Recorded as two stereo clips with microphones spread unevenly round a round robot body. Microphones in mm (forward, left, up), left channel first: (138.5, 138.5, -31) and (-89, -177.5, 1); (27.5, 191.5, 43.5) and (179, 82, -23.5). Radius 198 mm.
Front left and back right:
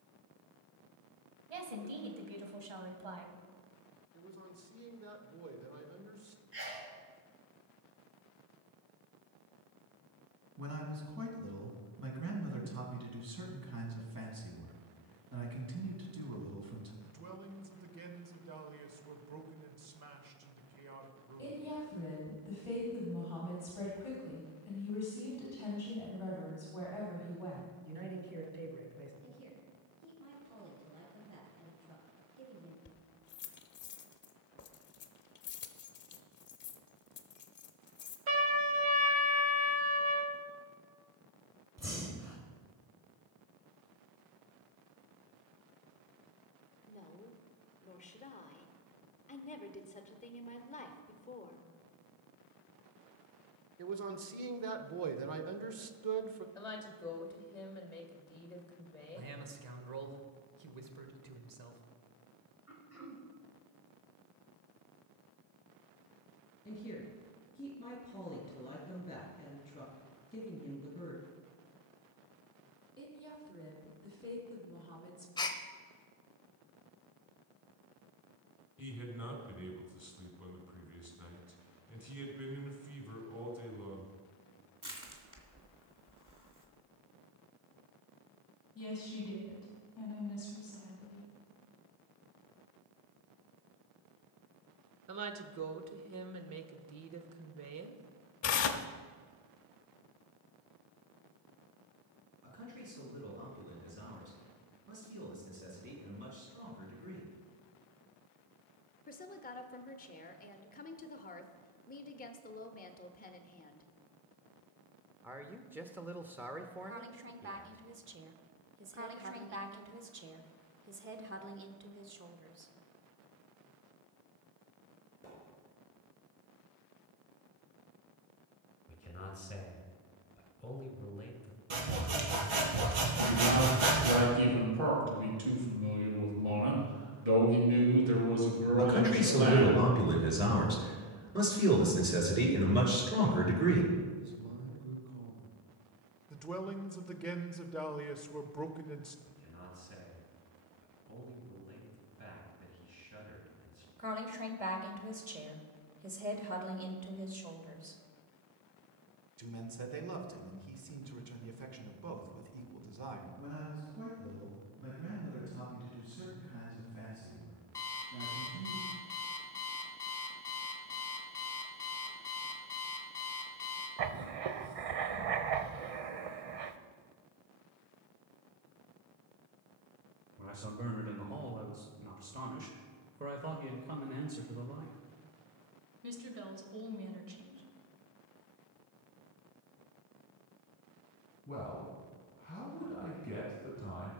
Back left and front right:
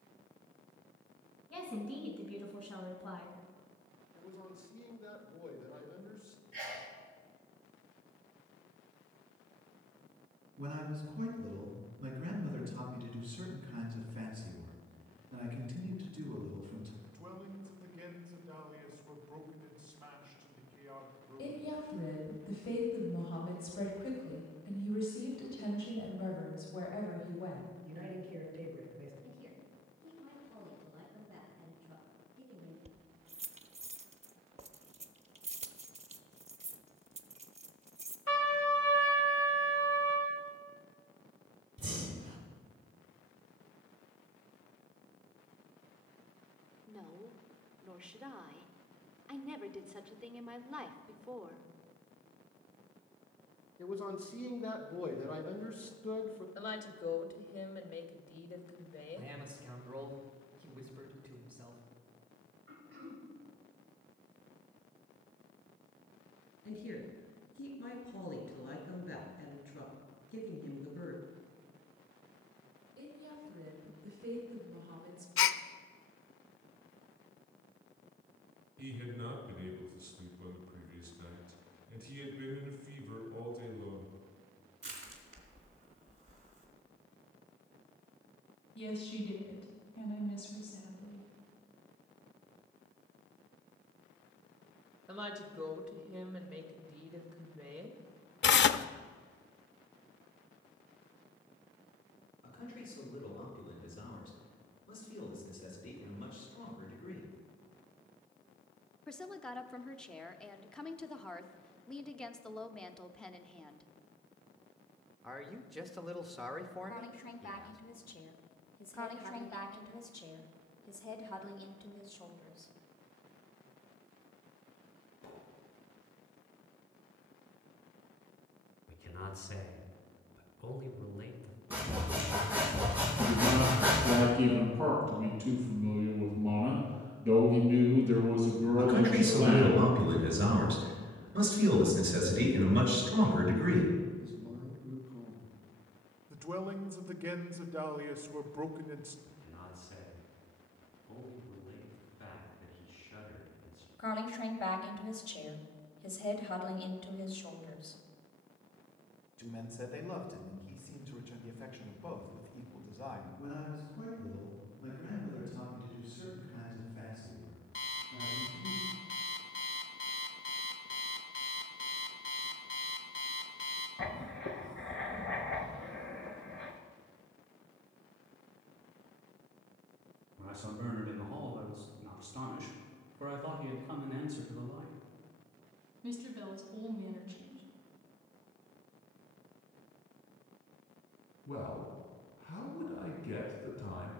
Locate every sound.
1.5 s a woman speaking: 135° right, 2.5 m
4.1 s a man speaking: 160° right, 1.6 m
6.5 s a sneeze: 70° right, 6 m
10.6 s a man speaking: 75° right, 3.5 m
17.0 s a man speaking: 100° right, 1.6 m
21.4 s a woman speaking: 135° left, 2.5 m
27.8 s a man speaking: 60° right, 3.5 m
29.2 s a woman speaking: 110° right, 5 m
32.9 s keys jangling: 5° right, 0.8 m
38.3 s a trumpet: 160° right, 1.6 m
41.8 s breathing: 40° right, 2.5 m
46.9 s a woman speaking: 5° left, 1.1 m
53.8 s a man speaking: 140° right, 1.0 m
56.5 s a woman speaking: 135° left, 2.0 m
59.1 s a man speaking: 95° right, 1.7 m
62.7 s throat clearing: 40° right, 4 m
66.7 s a woman speaking: 135° left, 5 m
73.0 s a woman speaking: 45° right, 4 m
75.4 s a gasp: 130° left, 0.5 m
78.8 s a man speaking: 40° right, 3.5 m
84.8 s crushing: 50° right, 2.5 m
88.8 s a woman speaking: 135° left, 3 m
95.1 s a woman speaking: 95° right, 1.1 m
98.4 s tearing paper: 105° left, 0.6 m
102.4 s a man speaking: 165° left, 5 m
109.1 s a woman speaking: 25° left, 0.8 m
115.2 s a man speaking: 35° right, 0.7 m
116.9 s a woman speaking: 170° right, 0.8 m
118.9 s a woman speaking: 120° right, 1.0 m
125.2 s a splash: 155° left, 6 m
128.9 s a man speaking: 120° left, 2 m
131.7 s sawing: 120° right, 3 m
133.2 s a man speaking: 115° right, 5 m
138.8 s a man speaking: 45° right, 5 m
144.2 s a man speaking: 120° right, 4 m
146.3 s a man speaking: 25° right, 0.8 m
149.2 s a man speaking: 175° left, 2.5 m
154.0 s a woman speaking: 165° left, 1.7 m
159.4 s a man speaking: 140° right, 1.6 m
163.4 s a man speaking: 170° left, 3.5 m
167.7 s an alarm clock: 135° left, 2.0 m
174.0 s writing: 160° right, 0.7 m
180.4 s a man speaking: 60° right, 1.4 m
186.0 s a woman speaking: 95° right, 2.5 m
191.5 s a man speaking: 135° left, 3.5 m